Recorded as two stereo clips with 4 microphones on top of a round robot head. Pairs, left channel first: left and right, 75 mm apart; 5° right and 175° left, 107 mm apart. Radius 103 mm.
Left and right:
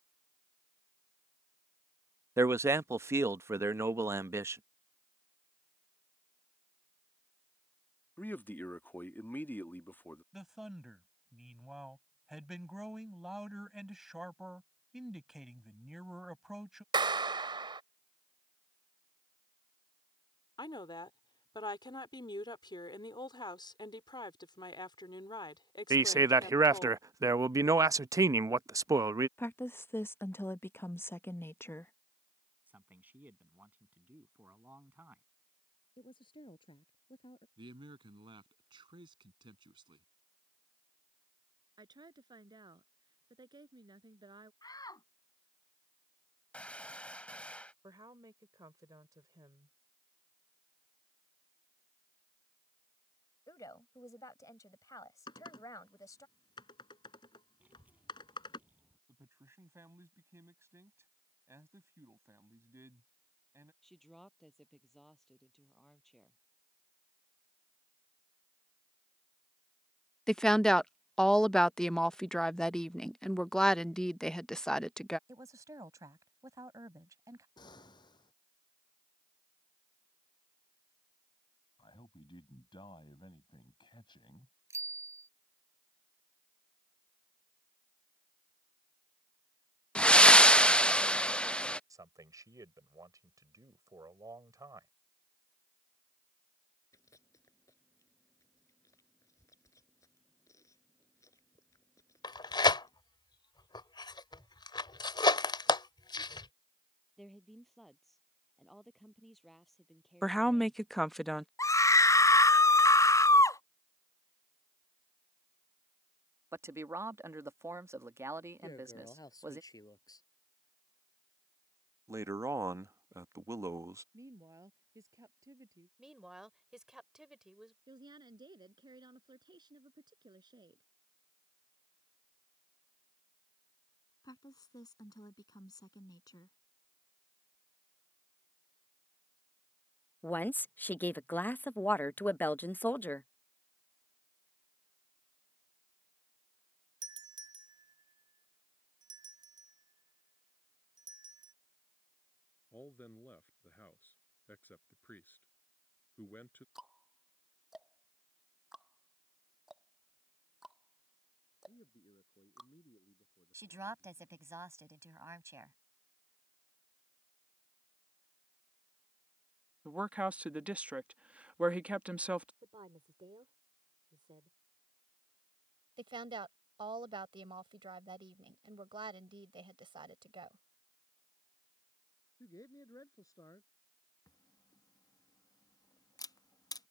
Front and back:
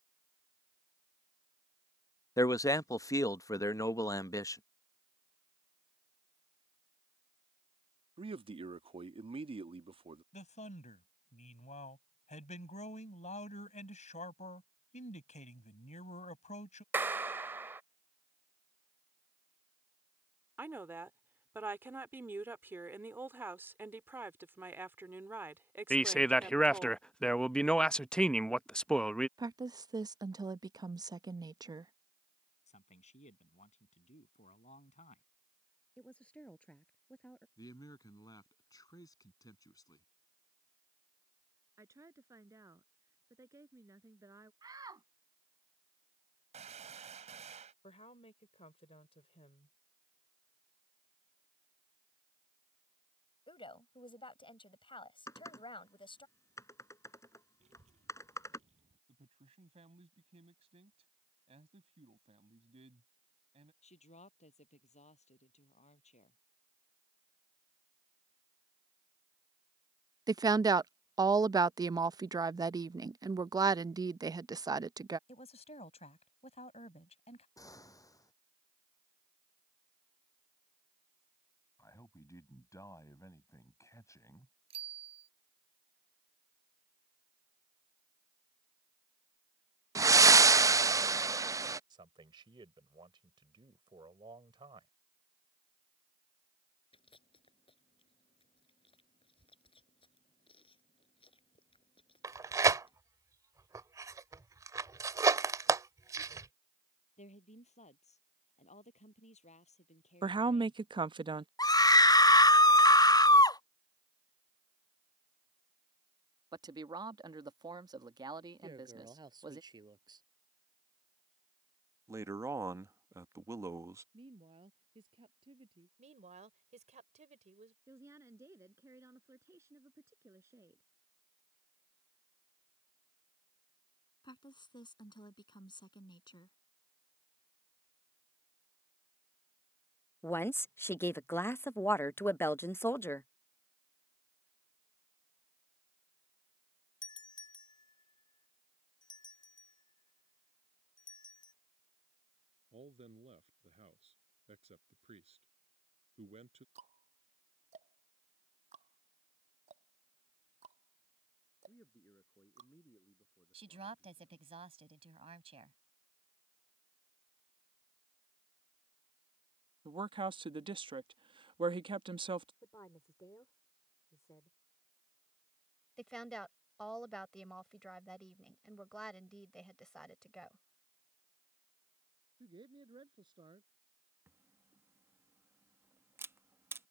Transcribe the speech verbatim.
There was ample field for their noble ambition. Three of the Iroquois immediately before the... The thunder, meanwhile, had been growing louder and sharper, indicating the nearer approach. I know that, but I cannot be mute up here in the old house and deprived of my afternoon ride. They say that hereafter there will be no ascertaining what the spoil re- Practice this until it becomes second nature. Something she had been wanting to do for a long time. It was a sterile tract without... The American laughed a trace contemptuously. I tried to find out, but they gave me nothing but I... For how make a confidant of him? Udo, who was about to enter the palace, turned round with a strong... The patrician families became extinct, as the feudal families did, and... She dropped as if exhausted into her armchair. They found out all about the Amalfi Drive that evening, and were glad indeed they had decided to go. It was a sterile tract, without herbage, and... I hope he didn't die of anything catching. Something she had been wanting to do for a long time. There had been floods, and all the company's rafts had been carried. For how make a confidant? But to be robbed under the forms of legality and Dear business girl, how was it? She looks. Later on, at the Willows. Meanwhile, his captivity. Meanwhile, his captivity was. Josiana and David carried on a flirtation of a particular shade. Practice this until it becomes second nature. Once, she gave a glass of water to a Belgian soldier. All then left the house, except the priest, who went to... Three of the Iroquois immediately before the... She dropped as if exhausted into her armchair. The workhouse to the district, where he kept himself... Goodbye, Missus Dale, he said. They found out all about the Amalfi Drive that evening, and were glad indeed they had decided to go. You gave me a dreadful start.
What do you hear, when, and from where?
2.4 s a man speaking: 50° right
8.2 s a man speaking: 155° left
10.3 s a man speaking: 5° right
16.9 s a clap: 110° right
20.6 s a woman speaking: 110° left
25.9 s a man speaking: 80° right
29.4 s a woman speaking: 140° left
32.7 s a man speaking: 15° right
36.0 s a woman speaking: 75° left
37.6 s a man speaking: 65° right
41.8 s a woman speaking: 115° right
44.6 s a shout: 125° left
46.5 s a gunshot: 165° left
47.8 s a woman speaking: 40° right
53.5 s a woman speaking: 35° left
55.3 s typing on a keyboard: 60° left
57.6 s a child speaking: 160° right
59.1 s a man speaking: 145° right
63.8 s a woman speaking: 5° left
70.3 s a woman speaking: 170° left
75.3 s a woman speaking: 35° right
77.6 s an explosion: 55° left
81.8 s a man speaking: 60° left
84.7 s a bicycle bell: 145° right
90.0 s breathing: 155° left
91.9 s a man speaking: 130° right
96.9 s chewing: 35° left
102.2 s tearing paper: 115° left
107.2 s a woman speaking: straight ahead
110.2 s a woman speaking: 175° left
111.6 s a scream: 45° left
116.5 s a man speaking: 140° right
118.6 s a man speaking: 125° left
122.1 s a man speaking: 125° right
124.1 s a woman speaking: 135° right
126.0 s a woman speaking: 170° right
127.9 s a woman speaking: 115° right
134.2 s a woman speaking: 45° left
140.2 s a woman speaking: 45° left
147.0 s a doorbell: 55° right
152.7 s a man speaking: 155° left
156.8 s ticking: 175° right
161.7 s a man speaking: 65° left
163.5 s a woman speaking: 145° right
169.8 s a woman speaking: 160° right
172.6 s a woman speaking: 70° right
176.0 s a woman speaking: 90° right
182.4 s a man speaking: 135° left
184.3 s a camera shutter: 115° left